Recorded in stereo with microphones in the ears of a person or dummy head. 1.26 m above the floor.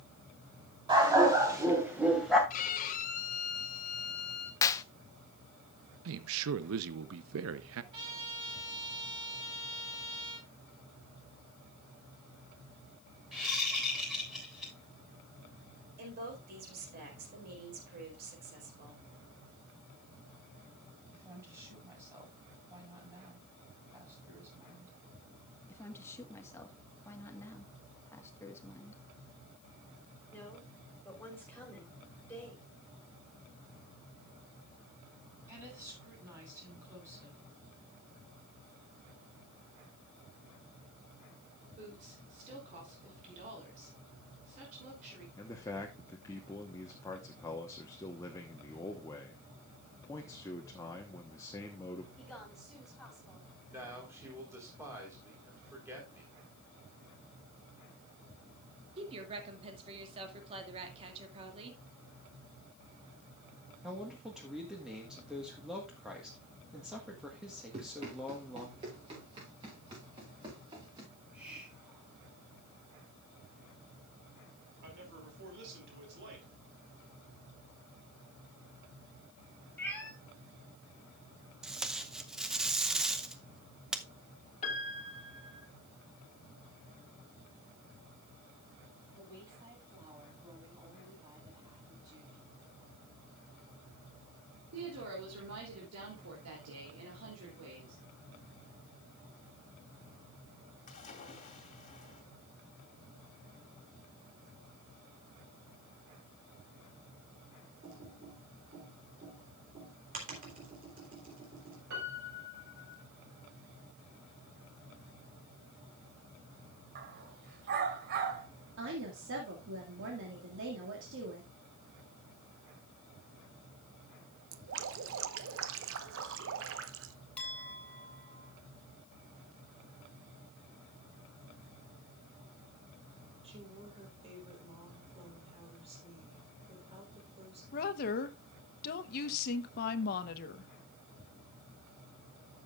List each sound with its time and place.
0.9 s a dog barking: 25° right (ahead or behind), 3.5 m; by 2.4 s centre (ahead or behind), 3 m
2.5 s a violin: 50° left (ahead or behind), 1.2 m
4.6 s a clap: 20° left (ahead or behind), 0.5 m
6.0 s a man speaking: 70° right (ahead or behind), 0.7 m
7.9 s a trumpet: 20° right (ahead or behind), 8 m
13.3 s a whoosh: centre (ahead or behind), 7 m
16.0 s a woman speaking: 55° right (ahead or behind), 4.5 m
21.1 s a woman speaking: 10° right (ahead or behind), 7.5 m
25.7 s a woman speaking: 15° left (ahead or behind), 1.5 m
30.3 s a woman speaking: 10° left (ahead or behind), 3.5 m
35.5 s a woman speaking: 10° right (ahead or behind), 7.5 m
41.8 s a woman speaking: 35° right (ahead or behind), 6 m
45.4 s a man speaking: 15° left (ahead or behind), 1.0 m
52.2 s a woman speaking: centre (ahead or behind), 5 m
53.7 s a man speaking: 10° right (ahead or behind), 4 m
59.0 s a woman speaking: 25° right (ahead or behind), 2.5 m
63.8 s a man speaking: 5° right (ahead or behind), 1.5 m
67.7 s running footsteps: 30° right (ahead or behind), 5.5 m; by 71.0 s 20° right (ahead or behind), 8 m
71.1 s a hiss: 5° right (ahead or behind), 7.5 m
74.8 s a man speaking: 55° right (ahead or behind), 5 m
79.8 s a cat meowing: 10° left (ahead or behind), 3 m
81.6 s tape being pulled: 5° right (ahead or behind), 0.7 m
84.6 s a piano: 40° left (ahead or behind), 2 m
89.2 s a woman speaking: 15° right (ahead or behind), 7.5 m
94.7 s a woman speaking: 85° right, 3 m
100.9 s a splash: 35° left (ahead or behind), 2 m
107.8 s typing on a keyboard: 45° right (ahead or behind), 3.5 m
111.9 s a piano: 70° right (ahead or behind), 4 m
117.0 s a dog barking: 50° right (ahead or behind), 1.7 m
118.8 s a woman speaking: 70° right (ahead or behind), 2 m
124.5 s dripping: 70° right (ahead or behind), 1.0 m
127.4 s a clink: 5° left (ahead or behind), 1.9 m
133.4 s a woman speaking: 35° right (ahead or behind), 4 m
137.7 s a woman speaking: 55° left (ahead or behind), 0.9 m